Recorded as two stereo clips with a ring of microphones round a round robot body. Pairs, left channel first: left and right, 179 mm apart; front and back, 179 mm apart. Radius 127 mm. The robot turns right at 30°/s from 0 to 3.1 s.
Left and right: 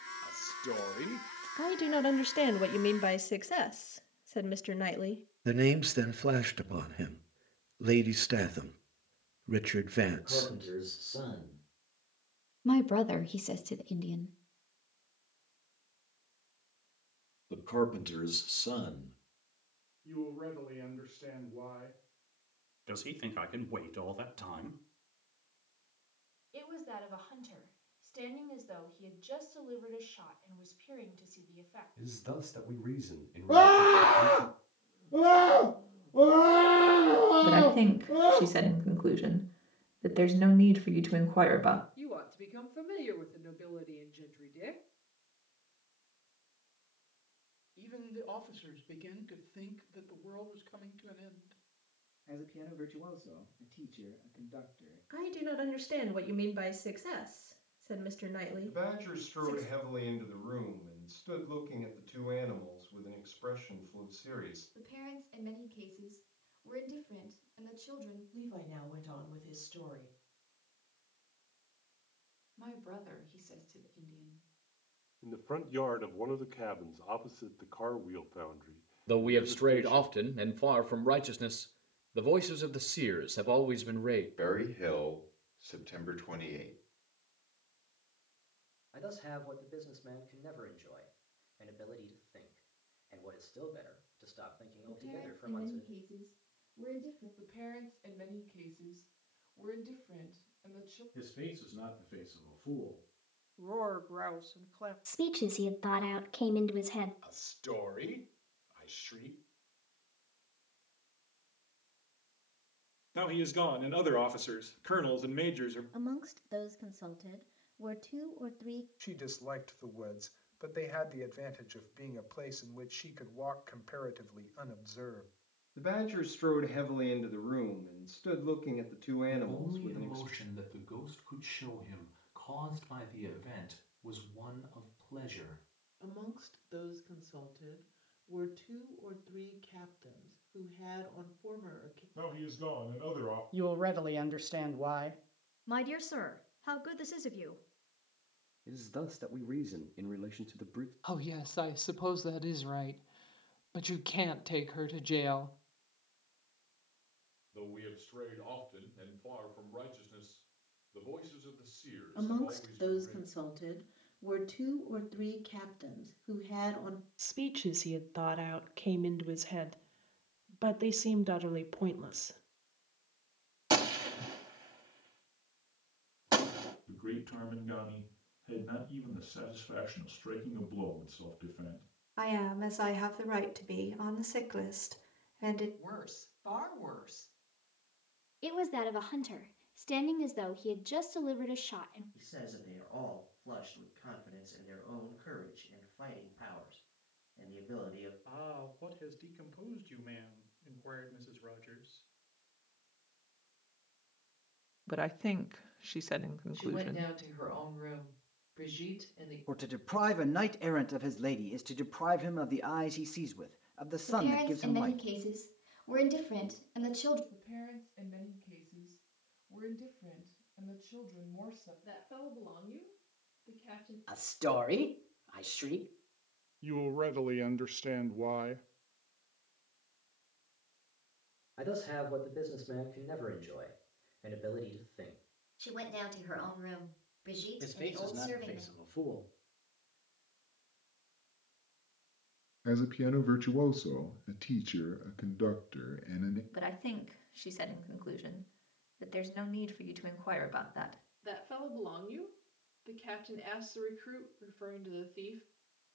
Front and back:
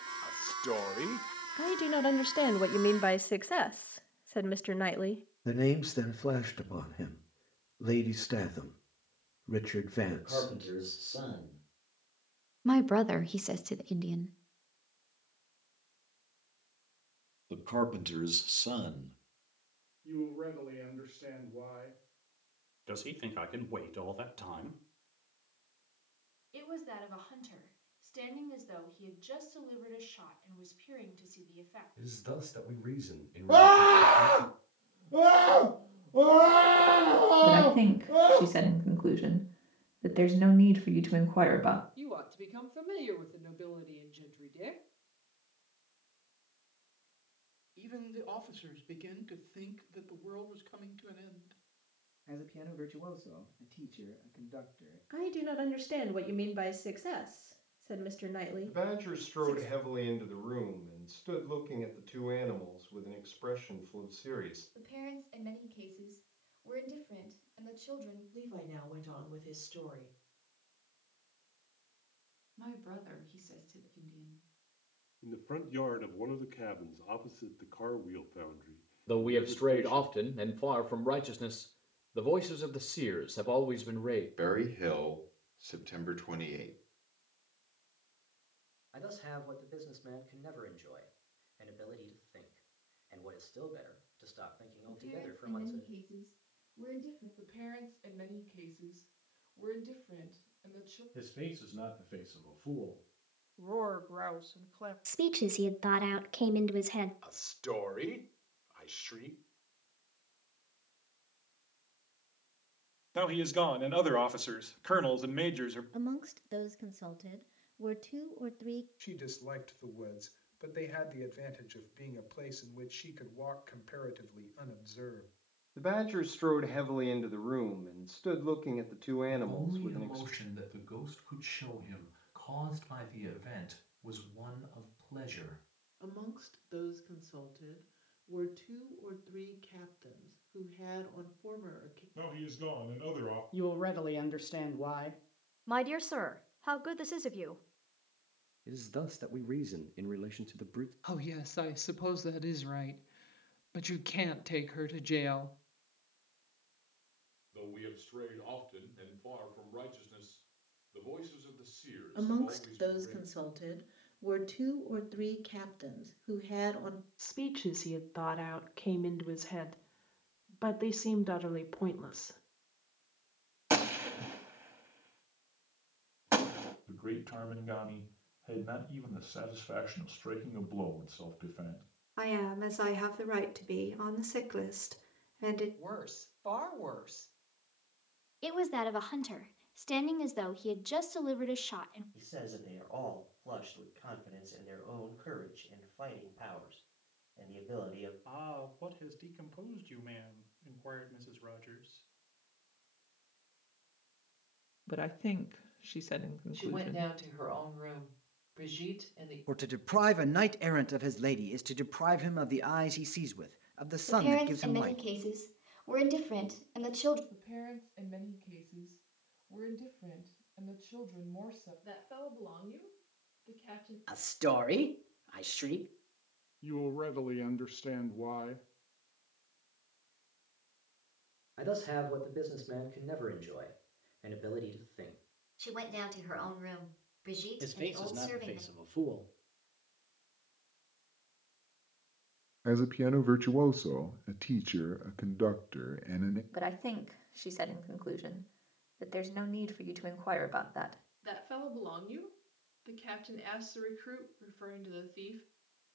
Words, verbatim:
A story? I do not understand what you mean by success, said Mister Knightley. The names then flashed upon him. Lady Statham, Richard Vance. Carpenter's son. My brother, he says to the Indian. The carpenter's son. You will readily understand why. Does he think I can wait all that time? It was that of a hunter, standing as though he had just delivered a shot and was peering to see the effect. It is thus that we reason in relation to But I think, she said in conclusion, that there's no need for you to inquire about. You ought to become familiar with the nobility and gentry, Dick. Even the officers began to think that the world was coming to an end. As a piano virtuoso, a teacher, a conductor. I do not understand what you mean by success, said Mister Knightley. The badger strode Suc- heavily into the room and stood looking at the two animals with an expression full of seriousness. The parents, in many cases, were indifferent, and the children... Levi now went on with his story. My brother, he says to the Indian. In the front yard of one of the cabins opposite the car wheel foundry. Though we have strayed often and far from righteousness, the voices of the seers have always been raised. Berry Hill, September twenty-eighth. I thus have what the businessman can never enjoy, an ability to think, and what is still better, to stop thinking altogether for months. The parents, in many cases, were indifferent. The parents, in many cases, were indifferent, and the children... His face is not the face of a fool. Roar, grouse, and cleft. Speeches he had thought out came into his head. A story? I shrieked. Now he is gone, and other officers, colonels and majors are... Amongst those consulted were two or three... She disliked the woods, but they had the advantage of being a place in which she could walk comparatively unobserved. The badger strode heavily into the room and stood looking at the two animals with an emotion that the ghost could show him, caused by the event, was one of pleasure. Amongst those consulted were two or three captains who had on former occasions... Now he is gone, and other off... You will readily understand why. My dear sir, how good this is of you. It is thus that we reason in relation to the brute... Oh yes, I suppose that is right. But you can't take her to jail. Though we have strayed often and far from righteousness, the voices of the seers... Amongst those consulted were two or three captains who had on... Speeches he had thought out came into his head, but they seemed utterly pointless. The great Tarmangani had not even the satisfaction of striking a blow in self-defense. I am, as I have the right to be, on the sick list, and it... Worse, far worse. It was that of a hunter, standing as though he had just delivered a shot and... He says that they are all flushed with confidence in their own courage and fighting powers, and the ability of... Ah, what has decomposed you, ma'am? Inquired Missus Rogers. But I think, she said in conclusion... She went now to her own room. Brigitte and the... For to deprive a knight-errant of his lady is to deprive him of the eyes he sees with, of the sun that gives him light. The parents, in many cases, were indifferent, and the children... The parents, in many cases, were indifferent, and the children more so. That fellow belong you? The captain... A story? I shrieked. You will readily understand why. I thus have what the businessman can never enjoy, an ability to think. She went now to her own room. Brigitte His face and the old is not serving the face of a fool. As a piano virtuoso, a teacher, a conductor, and an... But I think, she said in conclusion, that there's no need for you to inquire about that. That fellow belong you? The captain asked the recruit, referring to the thief.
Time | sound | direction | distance
0.2 | a man speaking | 75° left | 1.0 m
1.6 | a woman speaking | 30° left | 0.6 m
5.5 | a man speaking | 75° right | 0.7 m
10.1 | a man speaking | 175° right | 3 m
12.7 | a woman speaking | 95° left | 0.7 m
17.5 | a man speaking | 140° left | 1.6 m
20.0 | a man speaking | straight behind | 3.5 m
22.9 | a man speaking | 125° right | 1.2 m
26.5 | a woman speaking | 165° right | 3.5 m
32.0 | a man speaking | 160° right | 5.5 m
33.5 | a scream | 150° left | 1.6 m
37.4 | a woman speaking | 140° right | 1.0 m
42.0 | a woman speaking | 125° left | 2.5 m
47.8 | a man speaking | 150° left | 2.5 m
52.3 | a man speaking | 160° left | 6.5 m
55.1 | a woman speaking | 130° right | 1.2 m
58.7 | a man speaking | 150° left | 6.5 m
64.8 | a woman speaking | 145° right | 3 m
68.3 | a woman speaking | 165° right | 8 m
72.6 | a woman speaking | 175° left | 5 m
75.2 | a man speaking | 20° left | 1.0 m
79.1 | a man speaking | 85° right | 0.7 m
84.4 | a man speaking | 150° left | 2.5 m
88.9 | a man speaking | 165° left | 3.5 m
94.9 | a woman speaking | 145° right | 6.5 m
97.4 | a woman speaking | 175° right | 3.5 m
101.1 | a man speaking | 150° left | 4.5 m
103.6 | a woman speaking | 140° right | 0.7 m
105.0 | a woman speaking | 150° left | 1.0 m
107.2 | a man speaking | 95° left | 2 m
113.2 | a man speaking | 95° left | 1.8 m
115.9 | a woman speaking | 155° right | 0.7 m
119.0 | a man speaking | 20° left | 1.5 m
125.8 | a man speaking | 95° left | 1.4 m
129.3 | a man speaking | 160° left | 6 m
136.0 | a woman speaking | 160° right | 2.5 m
142.2 | a man speaking | 140° right | 5.5 m
143.5 | a man speaking | 45° right | 0.9 m
145.7 | a woman speaking | 95° left | 1.0 m
148.7 | a man speaking | 165° right | 0.5 m
151.0 | a woman speaking | 25° left | 0.9 m
157.5 | a man speaking | 170° left | 2.5 m
162.2 | a woman speaking | 160° left | 2 m
167.2 | a woman speaking | 80° right | 0.9 m
173.7 | a gunshot | 120° right | 0.7 m
176.9 | a man speaking | 115° left | 4.5 m
182.2 | a woman speaking | 140° right | 1.6 m
185.8 | a woman speaking | 120° left | 3.5 m
188.4 | a woman speaking | 90° left | 1.3 m
192.1 | a man speaking | 135° left | 3.5 m
198.2 | a man speaking | 145° left | 3.5 m
204.9 | a woman speaking | 5° right | 0.5 m
206.5 | a woman speaking | 125° left | 4.5 m
209.5 | a man speaking | straight behind | 0.6 m
214.1 | a woman speaking | 130° left | 4.5 m
217.3 | a woman speaking | 150° left | 7 m
221.8 | a woman speaking | 145° left | 5 m
224.1 | a man speaking | 160° right | 1.5 m
226.6 | a man speaking | 55° right | 0.6 m
231.6 | a man speaking | 170° left | 1.9 m
235.6 | a woman speaking | 160° left | 7 m
237.6 | a man speaking | 135° left | 1.7 m
242.7 | a man speaking | 100° left | 0.8 m
246.5 | a woman speaking | 105° left | 1.7 m
251.2 | a woman speaking | 170° right | 2.5 m